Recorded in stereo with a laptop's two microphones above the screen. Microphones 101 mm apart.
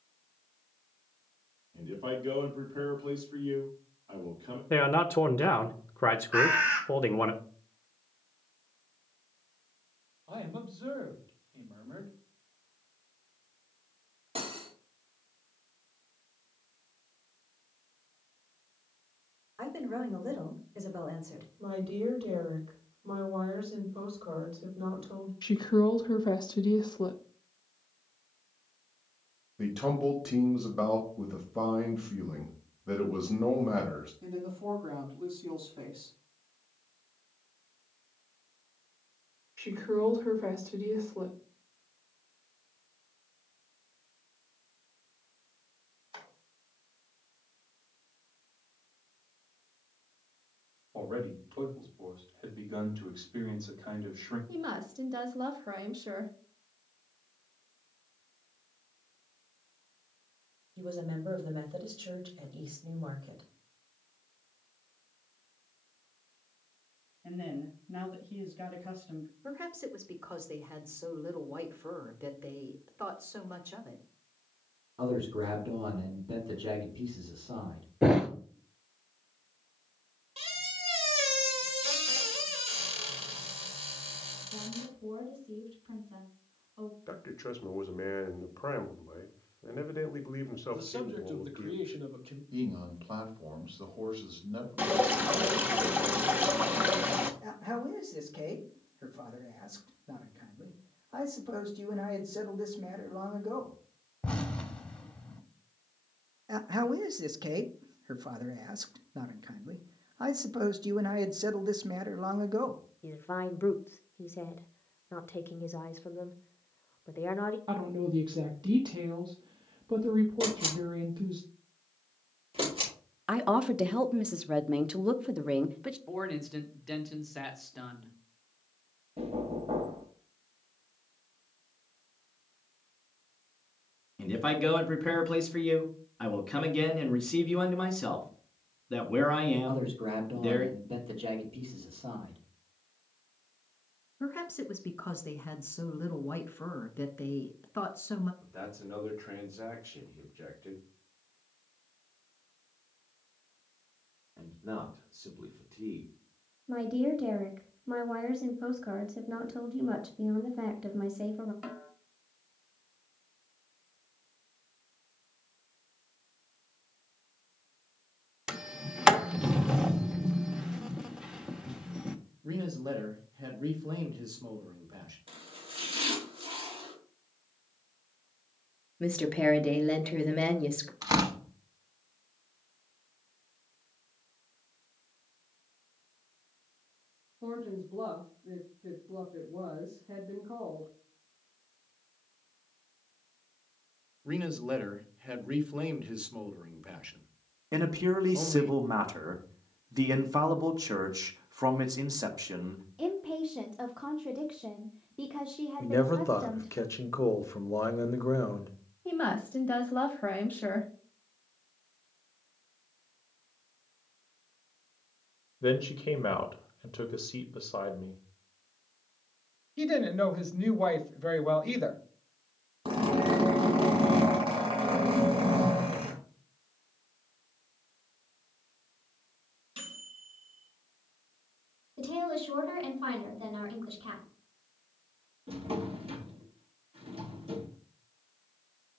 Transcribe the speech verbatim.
And if I go and prepare a place for you, I will come. They are not torn down, cried Scrooge, holding one of... I am observed, he murmured. I've been rowing a little, Isabel answered. My dear Derek, my wires and postcards have not told. She curled her fastidious lip. They tumbled teams about with a fine feeling that it was no matter. And in the foreground, Lucille's face. She curled her fastidious lip. Already, Teufelsbürst had begun to experience a kind of shrink. He must and does love her, I am sure. He was a member of the Methodist Church at East Newmarket. And then, now that he has got accustomed... Perhaps it was because they had so little white fur that they thought so much of it. Others grabbed on and bent the jagged pieces aside. Then the poor deceived princess... Oh. Doctor Trustman was a man in the prime of life, and evidently believed himself the subject of the creation of a com- being on platforms, the horses never. How is this, Kate? Her father asked, not unkindly. I supposed you and I had settled this matter long ago. How is this, Kate? Her father asked, not unkindly. I supposed you and I had settled this matter long ago. These are fine brutes, he said, not taking his eyes from them. But they are not... E- I don't know the exact details, but the reports are very enthused. I offered to help Missus Redmayne to look for the ring, but... For an instant, Denton sat stunned. And if I go and prepare a place for you, I will come again and receive you unto myself, that where I am... Others grabbed on there... and bent the jagged pieces aside. Perhaps it was because they had so little white fur that they thought so much... That's another transaction, he objected. And not simply fatigue. My dear Derek, my wires and postcards have not told you much beyond the fact of my safe arrival. Rena's letter had reflamed his smoldering passion. Mister Paraday lent her the manuscript. Thornton's bluff, if, if bluff it was, had been called. Rena's letter had reflamed his smoldering passion. In a purely Only... civil matter, the infallible church, from its inception, impatient of contradiction, because she had he been never accustomed... thought of catching coal from lying on the ground. He must and does love her, I am sure. Then she came out and took a seat beside me. He didn't know his new wife very well either. The tail is shorter and finer than our English cat.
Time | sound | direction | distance
1.7 | a man speaking | 55° right (ahead or behind) | 5 m
4.7 | a man speaking | 25° left (ahead or behind) | 0.7 m
6.3 | a bird | 15° right (ahead or behind) | 2 m
10.3 | a man speaking | 50° right (ahead or behind) | 3 m
14.3 | cutlery clinking | 70° right (ahead or behind) | 1.1 m
19.6 | a woman speaking | 35° right (ahead or behind) | 3.5 m
21.6 | a woman speaking | 80° right | 4 m
25.4 | a woman speaking | 45° left (ahead or behind) | 0.6 m
29.6 | a man speaking | 5° right (ahead or behind) | 1.6 m
34.2 | a woman speaking | 65° right (ahead or behind) | 5 m
39.6 | a woman speaking | 30° right (ahead or behind) | 3 m
46.1 | tapping | 65° right (ahead or behind) | 2.5 m
50.9 | a man speaking | 50° right (ahead or behind) | 5 m
54.5 | a woman speaking | 40° right (ahead or behind) | 1.3 m
60.8 | a woman speaking | 60° right (ahead or behind) | 5 m
67.2 | a man speaking | 20° right (ahead or behind) | 4.5 m
69.4 | a woman speaking | 20° right (ahead or behind) | 2 m
75.0 | a man speaking | 60° right (ahead or behind) | 2 m
78.0 | a thud | 5° right (ahead or behind) | 1.0 m
80.4 | a squeak | 85° right | 1.6 m
84.5 | a woman speaking | 70° right (ahead or behind) | 3.5 m
87.1 | a man speaking | 35° left (ahead or behind) | 0.8 m
90.7 | a man speaking | 70° right (ahead or behind) | 2.0 m
92.5 | a man speaking | 55° right (ahead or behind) | 1.7 m
94.8 | dripping | 20° right (ahead or behind) | 0.6 m
97.4 | a man speaking | 40° right (ahead or behind) | 5 m
104.2 | an explosion | 10° left (ahead or behind) | 0.9 m
106.5 | a man speaking | 40° right (ahead or behind) | 0.8 m
113.0 | a woman speaking | 20° left (ahead or behind) | 0.7 m
117.7 | a woman speaking | 50° right (ahead or behind) | 0.9 m
120.4 | a camera shutter | 70° right (ahead or behind) | 3.5 m
123.3 | a woman speaking | 10° right (ahead or behind) | 0.7 m
126.1 | a man speaking | centre (ahead or behind) | 0.9 m
129.2 | knocking | 80° right | 0.9 m
134.2 | a man speaking | 5° left (ahead or behind) | 1.8 m
139.7 | a man speaking | 70° right (ahead or behind) | 2 m
144.2 | a woman speaking | 20° left (ahead or behind) | 1.2 m
148.4 | a man speaking | 30° right (ahead or behind) | 3.5 m
154.4 | a man speaking | 30° right (ahead or behind) | 1.7 m
156.7 | a woman speaking | 15° right (ahead or behind) | 1.0 m
161.6 | a snare drum | 10° right (ahead or behind) | 2 m
168.5 | a sliding door | 10° right (ahead or behind) | 0.9 m
172.4 | a man speaking | 40° right (ahead or behind) | 1.0 m
175.3 | chopping | 65° right (ahead or behind) | 2.5 m
179.0 | a woman speaking | 5° left (ahead or behind) | 1.9 m
181.0 | tearing paper | 40° right (ahead or behind) | 1.0 m
187.4 | a woman speaking | 45° right (ahead or behind) | 1.7 m
194.2 | a man speaking | 10° right (ahead or behind) | 1.2 m
197.7 | a man speaking | 35° right (ahead or behind) | 1.3 m
203.0 | a woman speaking | 10° right (ahead or behind) | 0.9 m
205.8 | a man speaking | 30° left (ahead or behind) | 0.8 m
209.1 | a woman speaking | 15° left (ahead or behind) | 1.1 m
215.6 | a man speaking | 45° left (ahead or behind) | 0.7 m
219.8 | a woman speaking | 5° left (ahead or behind) | 1.2 m
222.8 | a zipper | 65° right (ahead or behind) | 2.5 m
229.8 | a microwave | 65° right (ahead or behind) | 3.5 m
232.0 | a woman speaking | 70° right (ahead or behind) | 3.5 m
235.5 | a drawer | 65° right (ahead or behind) | 0.9 m